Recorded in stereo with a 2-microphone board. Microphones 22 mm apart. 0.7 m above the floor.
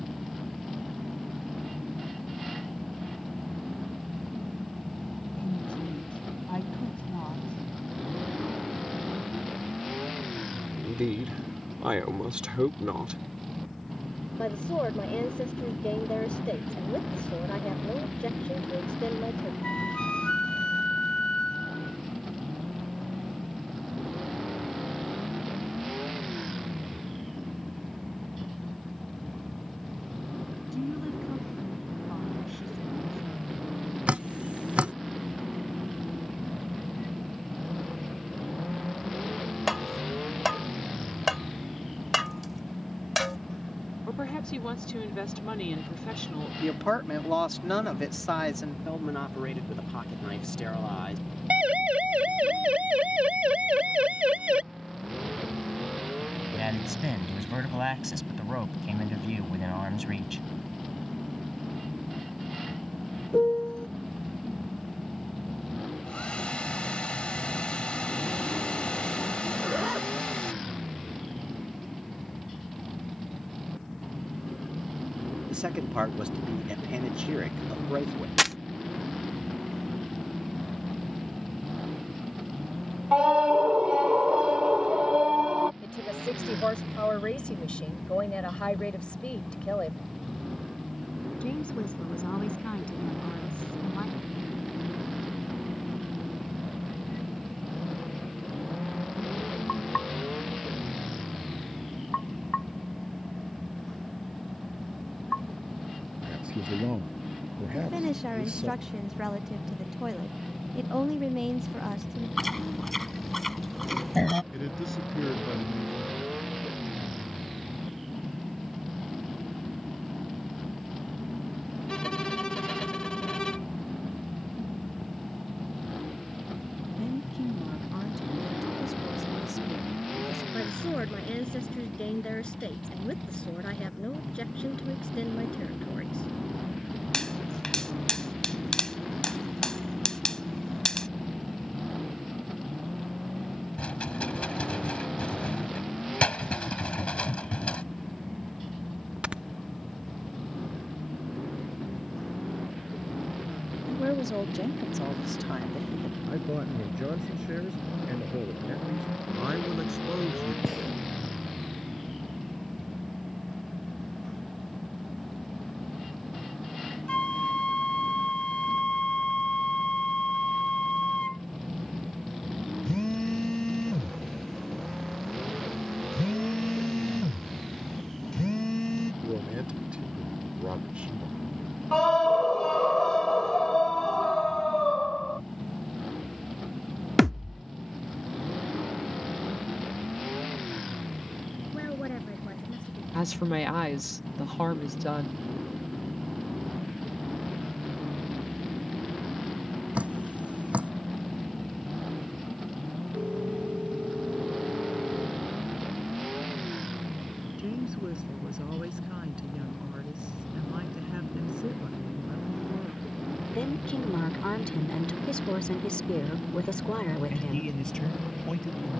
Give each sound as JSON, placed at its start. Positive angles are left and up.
{"t": 5.4, "sound": "a woman speaking", "side_deg": 65}
{"t": 10.8, "sound": "a man speaking", "side_deg": -50}
{"t": 14.4, "sound": "a woman speaking", "side_deg": 75}
{"t": 19.6, "sound": "a flute", "side_deg": 50}
{"t": 30.7, "sound": "a woman speaking", "side_deg": -5}
{"t": 34.1, "sound": "dripping", "side_deg": -80}
{"t": 39.7, "sound": "tapping", "side_deg": -5}
{"t": 44.1, "sound": "a woman speaking", "side_deg": 40}
{"t": 46.6, "sound": "a woman speaking", "side_deg": 5}
{"t": 48.9, "sound": "a man speaking", "side_deg": 30}
{"t": 51.5, "sound": "a siren", "side_deg": -80}
{"t": 56.5, "sound": "a man speaking", "side_deg": -10}
{"t": 63.3, "sound": "a piano", "side_deg": 60}
{"t": 66.0, "sound": "a hair dryer", "side_deg": 60}
{"t": 69.5, "sound": "a zipper", "side_deg": -30}
{"t": 75.5, "sound": "a man speaking", "side_deg": -50}
{"t": 78.4, "sound": "crumpling", "side_deg": -5}
{"t": 83.1, "sound": "a scream", "side_deg": -50}
{"t": 85.8, "sound": "a woman speaking", "side_deg": 55}
{"t": 91.4, "sound": "a woman speaking", "side_deg": 65}
{"t": 99.7, "sound": "knocking", "side_deg": 35}
{"t": 106.2, "sound": "a man speaking", "side_deg": -55}
{"t": 107.7, "sound": "a woman speaking", "side_deg": -20}
{"t": 112.4, "sound": "chewing", "side_deg": 10}
{"t": 114.5, "sound": "a man speaking", "side_deg": 15}
{"t": 121.9, "sound": "a violin", "side_deg": 40}
{"t": 127.0, "sound": "a woman speaking", "side_deg": -10}
{"t": 130.5, "sound": "a woman speaking", "side_deg": 50}
{"t": 137.1, "sound": "a pop", "side_deg": 35}
{"t": 143.8, "sound": "a rattle", "side_deg": 70}
{"t": 149.2, "sound": "snoring", "side_deg": -60}
{"t": 153.9, "sound": "a woman speaking", "side_deg": 5}
{"t": 156.3, "sound": "a man speaking", "side_deg": -30}
{"t": 159.3, "sound": "a man speaking", "side_deg": -20}
{"t": 160.6, "sound": "a gunshot", "side_deg": -10}
{"t": 167.1, "sound": "a flute", "side_deg": 60}
{"t": 172.8, "sound": "a phone buzzing", "side_deg": 30}
{"t": 179.2, "sound": "a man speaking", "side_deg": -65}
{"t": 181.9, "sound": "a scream", "side_deg": 30}
{"t": 187.2, "sound": "a thud", "side_deg": 0}
{"t": 191.7, "sound": "a woman speaking", "side_deg": 60}
{"t": 193.1, "sound": "a woman speaking", "side_deg": -5}
{"t": 199.9, "sound": "dripping", "side_deg": -75}
{"t": 203.1, "sound": "a phone ringing", "side_deg": -85}
{"t": 207.6, "sound": "a woman speaking", "side_deg": -45}
{"t": 213.5, "sound": "a woman speaking", "side_deg": 55}
{"t": 217.3, "sound": "a man speaking", "side_deg": 30}